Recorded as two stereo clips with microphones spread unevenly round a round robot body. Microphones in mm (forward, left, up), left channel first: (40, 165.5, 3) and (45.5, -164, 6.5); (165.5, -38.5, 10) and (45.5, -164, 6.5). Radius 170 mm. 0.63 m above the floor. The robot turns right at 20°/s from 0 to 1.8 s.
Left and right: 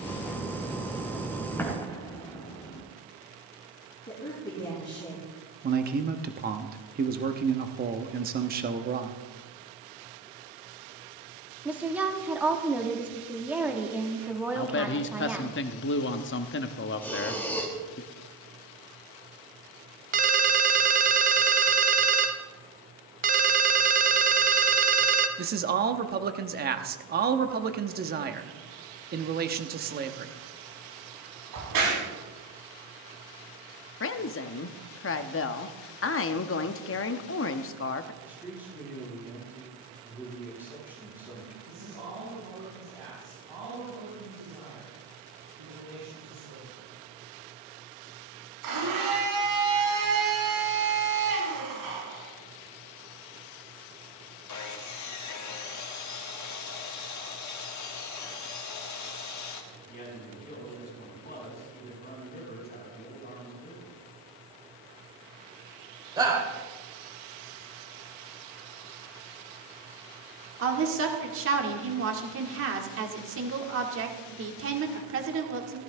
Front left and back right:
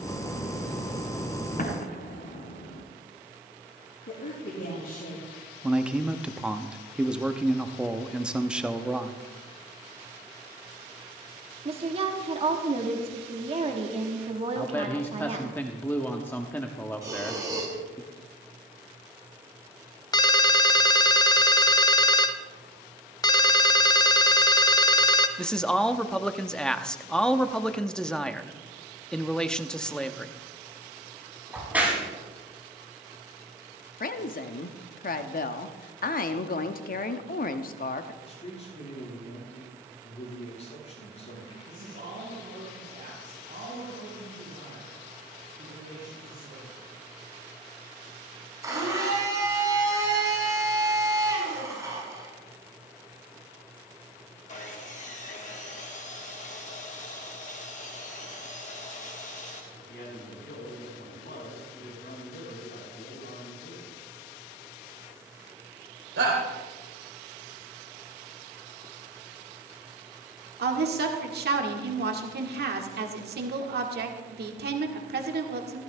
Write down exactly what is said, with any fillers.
When I came up to Pont, he was working in a hole in some shell rock. Mister Young had also noted this peculiarity in the royal cat. I'll bet he's cussing things blue on some pinnacle up there. This is all Republicans ask, all Republicans desire, in relation to slavery. Crimson, cried Bill, I am going to carry an orange scarf. This is all Republicans ask, all Republicans desire, in relation to slavery. All this suffrage shouting in Washington has as its single object the attainment of President Wilson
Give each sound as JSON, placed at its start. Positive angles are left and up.
{"t": 1.6, "sound": "an explosion", "azimuth_deg": 5, "distance_m": 2.5}
{"t": 4.1, "sound": "a woman speaking", "azimuth_deg": 15, "distance_m": 7.5}
{"t": 5.6, "sound": "a man speaking", "azimuth_deg": -55, "distance_m": 0.8}
{"t": 11.7, "sound": "a woman speaking", "azimuth_deg": -175, "distance_m": 1.1}
{"t": 14.6, "sound": "a man speaking", "azimuth_deg": 125, "distance_m": 0.7}
{"t": 17.0, "sound": "breathing", "azimuth_deg": 170, "distance_m": 1.2}
{"t": 20.1, "sound": "a ringtone", "azimuth_deg": -25, "distance_m": 0.9}
{"t": 25.4, "sound": "a man speaking", "azimuth_deg": -40, "distance_m": 0.9}
{"t": 31.5, "sound": "a crack", "azimuth_deg": -55, "distance_m": 6.0}
{"t": 34.0, "sound": "a woman speaking", "azimuth_deg": 55, "distance_m": 0.7}
{"t": 38.2, "sound": "a man speaking", "azimuth_deg": -5, "distance_m": 7.5}
{"t": 41.6, "sound": "a man speaking", "azimuth_deg": -90, "distance_m": 5.5}
{"t": 48.6, "sound": "a blender", "azimuth_deg": -65, "distance_m": 7.0}
{"t": 54.5, "sound": "sawing", "azimuth_deg": 85, "distance_m": 1.3}
{"t": 59.7, "sound": "a man speaking", "azimuth_deg": 30, "distance_m": 5.5}
{"t": 66.2, "sound": "a shout", "azimuth_deg": -170, "distance_m": 2.0}
{"t": 70.6, "sound": "a woman speaking", "azimuth_deg": -140, "distance_m": 1.6}